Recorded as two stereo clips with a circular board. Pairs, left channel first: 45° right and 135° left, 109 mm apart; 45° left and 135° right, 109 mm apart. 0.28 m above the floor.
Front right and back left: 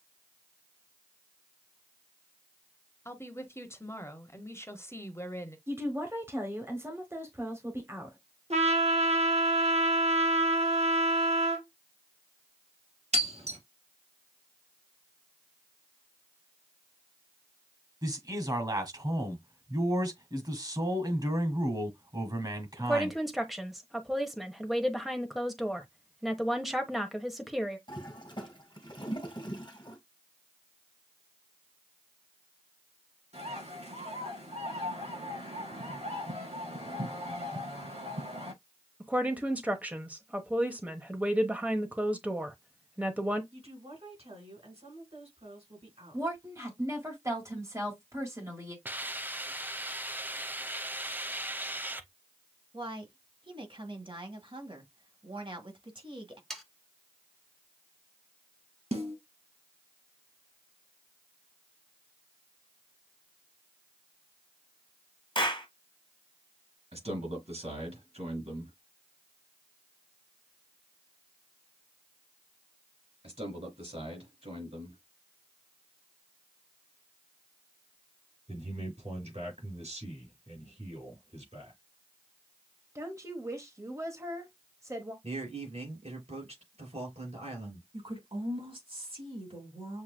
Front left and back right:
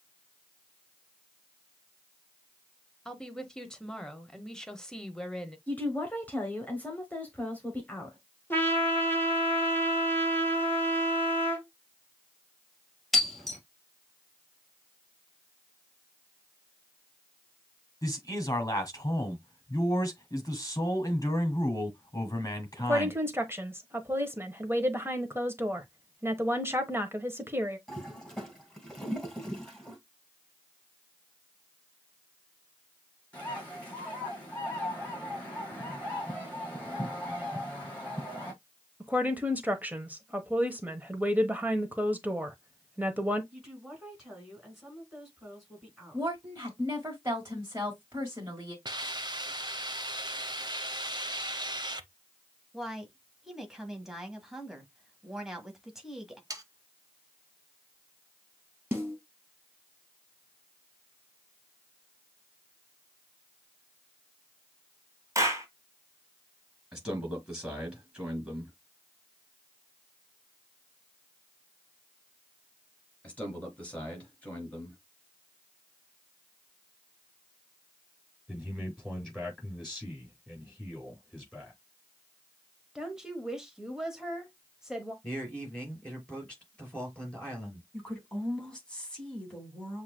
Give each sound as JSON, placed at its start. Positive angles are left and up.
{"t": 3.0, "sound": "a woman speaking", "azimuth_deg": -30, "distance_m": 1.0}
{"t": 5.7, "sound": "a woman speaking", "azimuth_deg": 100, "distance_m": 1.3}
{"t": 8.5, "sound": "a trumpet", "azimuth_deg": 115, "distance_m": 1.5}
{"t": 13.1, "sound": "breaking glass", "azimuth_deg": 135, "distance_m": 2.5}
{"t": 18.0, "sound": "a man speaking", "azimuth_deg": 95, "distance_m": 1.7}
{"t": 22.8, "sound": "a woman speaking", "azimuth_deg": -135, "distance_m": 1.0}
{"t": 27.9, "sound": "a toilet flushing", "azimuth_deg": -35, "distance_m": 1.9}
{"t": 33.3, "sound": "a bird", "azimuth_deg": 125, "distance_m": 5.0}
{"t": 39.0, "sound": "a woman speaking", "azimuth_deg": -175, "distance_m": 0.9}
{"t": 43.5, "sound": "a woman speaking", "azimuth_deg": 140, "distance_m": 3.5}
{"t": 46.1, "sound": "a woman speaking", "azimuth_deg": 175, "distance_m": 1.8}
{"t": 48.9, "sound": "a hiss", "azimuth_deg": -160, "distance_m": 0.6}
{"t": 52.7, "sound": "a woman speaking", "azimuth_deg": 140, "distance_m": 1.4}
{"t": 56.5, "sound": "sawing", "azimuth_deg": -130, "distance_m": 0.9}
{"t": 58.9, "sound": "a snare drum", "azimuth_deg": 150, "distance_m": 2.5}
{"t": 65.3, "sound": "a clap", "azimuth_deg": -80, "distance_m": 1.6}
{"t": 66.9, "sound": "a man speaking", "azimuth_deg": 140, "distance_m": 3.5}
{"t": 73.2, "sound": "a man speaking", "azimuth_deg": 120, "distance_m": 3.5}
{"t": 78.5, "sound": "a man speaking", "azimuth_deg": 130, "distance_m": 4.5}
{"t": 83.0, "sound": "a woman speaking", "azimuth_deg": 145, "distance_m": 1.0}
{"t": 85.2, "sound": "a man speaking", "azimuth_deg": 125, "distance_m": 4.0}
{"t": 87.9, "sound": "a woman speaking", "azimuth_deg": 125, "distance_m": 2.5}